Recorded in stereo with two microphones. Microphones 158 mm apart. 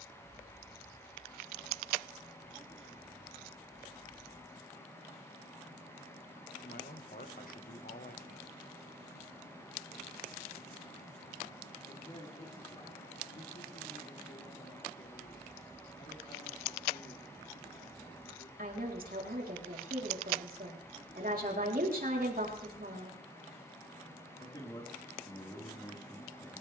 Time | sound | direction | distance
6.6 | a man speaking | 60° left (ahead or behind) | 1.5 m
11.9 | a man speaking | 45° left (ahead or behind) | 3.5 m
18.6 | a woman speaking | 60° right (ahead or behind) | 3.5 m
24.4 | a man speaking | 25° left (ahead or behind) | 4.5 m